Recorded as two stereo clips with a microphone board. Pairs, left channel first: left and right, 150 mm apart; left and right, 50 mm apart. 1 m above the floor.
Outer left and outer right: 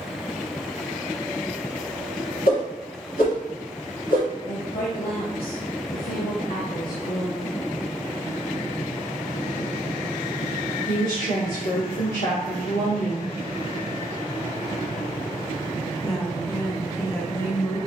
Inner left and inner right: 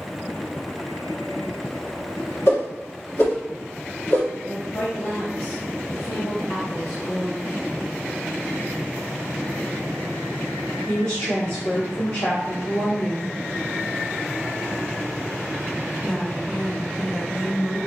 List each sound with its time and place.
2.5 s a whoosh: 70° left (ahead or behind), 1.9 m
4.5 s a woman speaking: 75° left (ahead or behind), 0.9 m
10.9 s a woman speaking: 85° left, 1.3 m
16.0 s a woman speaking: 20° left (ahead or behind), 1.1 m